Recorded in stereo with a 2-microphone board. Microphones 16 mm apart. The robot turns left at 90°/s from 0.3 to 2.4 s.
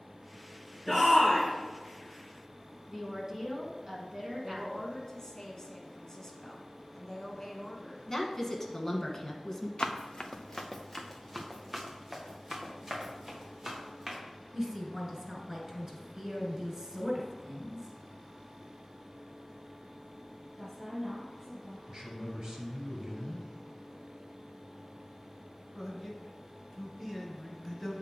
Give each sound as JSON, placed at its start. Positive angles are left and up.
{"t": 0.9, "sound": "a shout", "azimuth_deg": 155, "distance_m": 1.6}
{"t": 2.9, "sound": "a woman speaking", "side_deg": -25, "distance_m": 1.5}
{"t": 4.4, "sound": "a woman speaking", "side_deg": 30, "distance_m": 1.6}
{"t": 8.1, "sound": "a woman speaking", "side_deg": 25, "distance_m": 1.2}
{"t": 9.8, "sound": "running footsteps", "side_deg": 60, "distance_m": 1.0}
{"t": 14.5, "sound": "a woman speaking", "side_deg": -25, "distance_m": 1.9}
{"t": 20.6, "sound": "a woman speaking", "side_deg": -15, "distance_m": 2.0}
{"t": 21.9, "sound": "a man speaking", "side_deg": -45, "distance_m": 2.5}
{"t": 25.7, "sound": "a man speaking", "side_deg": -10, "distance_m": 2.5}